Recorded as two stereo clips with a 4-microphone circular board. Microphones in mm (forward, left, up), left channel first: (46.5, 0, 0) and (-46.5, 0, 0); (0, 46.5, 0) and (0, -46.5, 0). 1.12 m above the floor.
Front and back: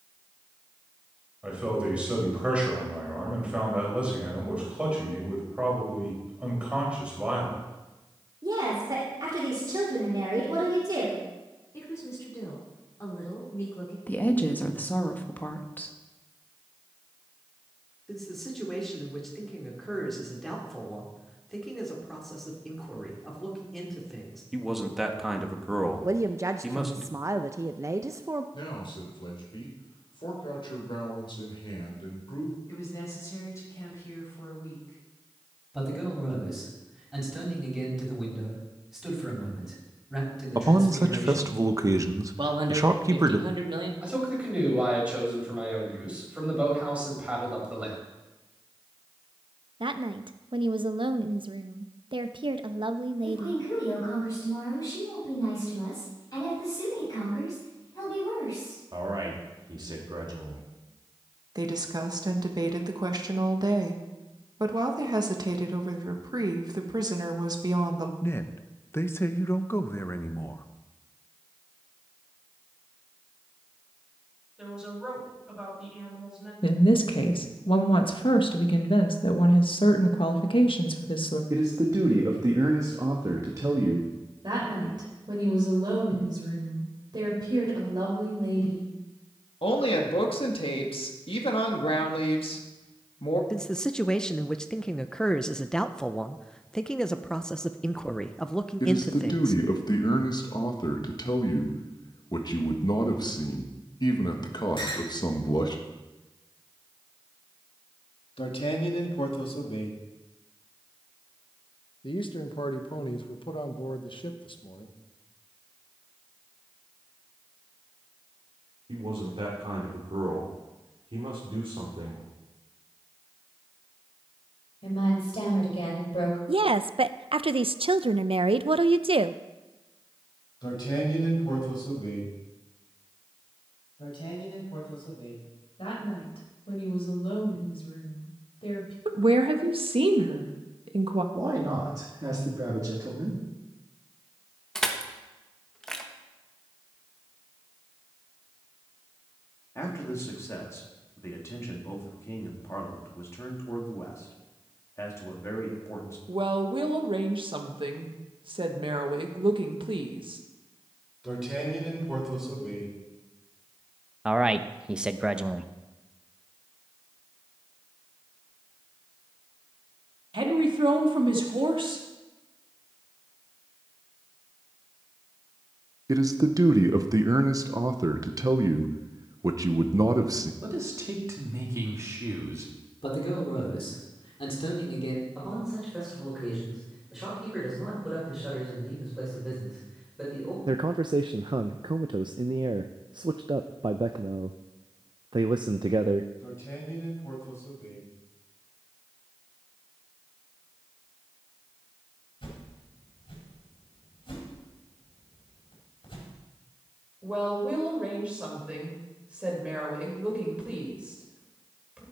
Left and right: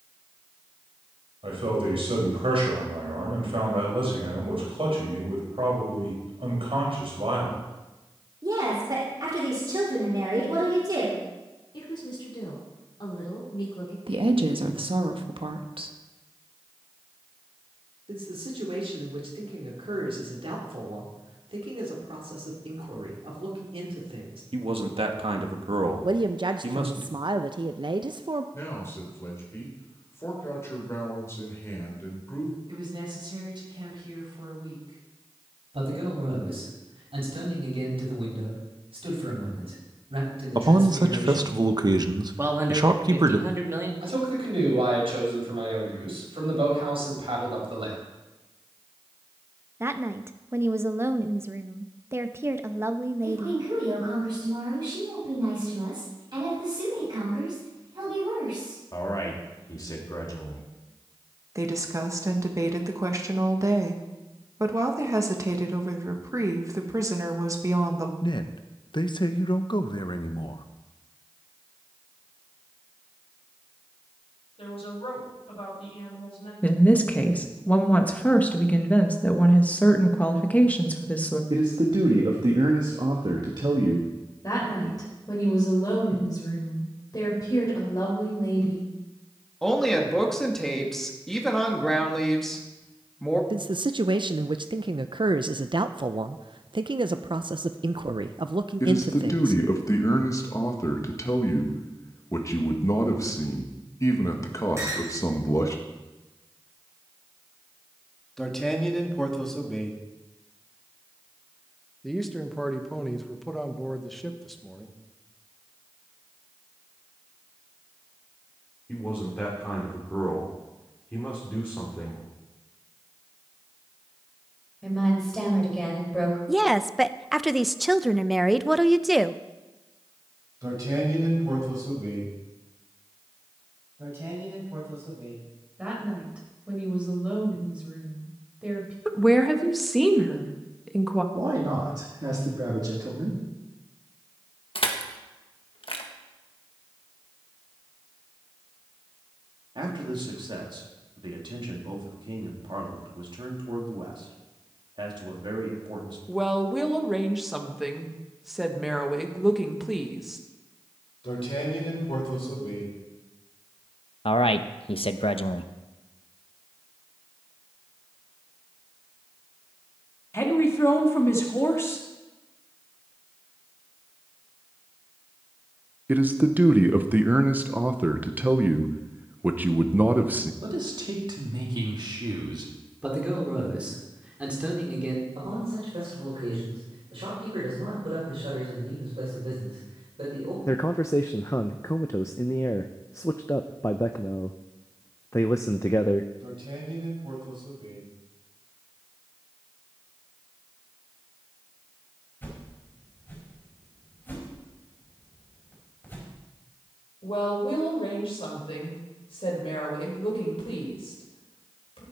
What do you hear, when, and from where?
1.4 s a man speaking: 105° right, 5 m
8.4 s a woman speaking: 135° right, 3 m
11.7 s a woman speaking: 60° left, 4 m
14.1 s a woman speaking: 70° right, 1.4 m
18.1 s a man speaking: 90° right, 4 m
24.5 s a man speaking: 95° right, 1.7 m
26.0 s a woman speaking: 125° right, 0.5 m
28.5 s a man speaking: 30° left, 3.5 m
32.7 s a woman speaking: 55° right, 7 m
35.7 s a man speaking: 95° right, 6.5 m
40.5 s a man speaking: 130° right, 1.0 m
42.4 s a man speaking: 150° right, 1.8 m
44.0 s a man speaking: 105° right, 5 m
49.8 s a woman speaking: 150° right, 0.8 m
53.2 s a woman speaking: 50° right, 7 m
58.9 s a man speaking: 140° left, 2.5 m
61.5 s a woman speaking: 140° right, 1.5 m
68.2 s a man speaking: 60° left, 0.8 m
74.6 s a woman speaking: 95° left, 5 m
76.6 s a woman speaking: 15° left, 1.4 m
81.5 s a man speaking: 125° right, 1.4 m
84.4 s a woman speaking: 140° left, 4.5 m
89.6 s a woman speaking: 5° left, 2.0 m
93.5 s a man speaking: 80° right, 0.6 m
98.8 s a man speaking: 35° left, 1.6 m
104.8 s a clink: 30° right, 4 m
108.4 s a man speaking: 5° left, 2.0 m
112.0 s a man speaking: straight ahead, 1.2 m
118.9 s a man speaking: 165° left, 2.5 m
124.8 s a woman speaking: 5° left, 5 m
126.5 s a woman speaking: straight behind, 0.5 m
130.6 s a man speaking: 40° right, 6 m
134.0 s a man speaking: 25° right, 6 m
135.8 s a woman speaking: 10° right, 4.5 m
139.1 s a woman speaking: straight behind, 1.3 m
141.3 s a man speaking: 130° right, 2.5 m
144.8 s crushing: 85° left, 1.3 m
149.8 s a man speaking: 60° right, 3 m
156.3 s a woman speaking: 175° right, 1.5 m
161.2 s a man speaking: 95° left, 5 m
164.2 s a man speaking: 100° left, 0.7 m
170.3 s a woman speaking: 150° left, 2.0 m
176.1 s a man speaking: 155° right, 0.9 m
180.6 s a man speaking: 125° right, 2.5 m
183.0 s a man speaking: 15° right, 3.5 m
185.3 s a man speaking: 95° right, 5.5 m
190.7 s a man speaking: 150° left, 0.5 m
196.4 s a man speaking: 60° right, 6 m
202.4 s a whoosh: 20° left, 4.5 m
207.2 s a woman speaking: 100° left, 5 m